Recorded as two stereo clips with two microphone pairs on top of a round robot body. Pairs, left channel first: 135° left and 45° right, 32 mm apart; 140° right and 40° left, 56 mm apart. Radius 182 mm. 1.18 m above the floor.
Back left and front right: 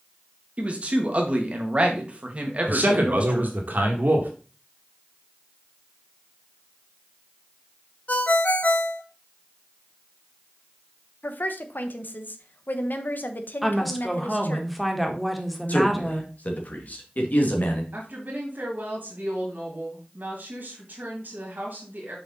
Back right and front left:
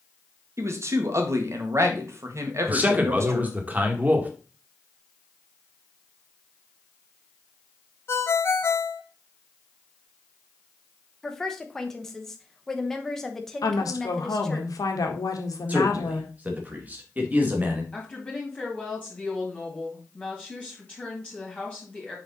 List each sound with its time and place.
0.6 s a man speaking: straight ahead, 1.7 m
2.7 s a man speaking: 25° right, 2 m
8.1 s a ringtone: 175° left, 0.9 m
11.2 s a woman speaking: 135° left, 1.3 m
13.6 s a woman speaking: 140° right, 1.8 m
15.7 s a man speaking: 100° left, 2.5 m
17.9 s a woman speaking: 70° right, 2 m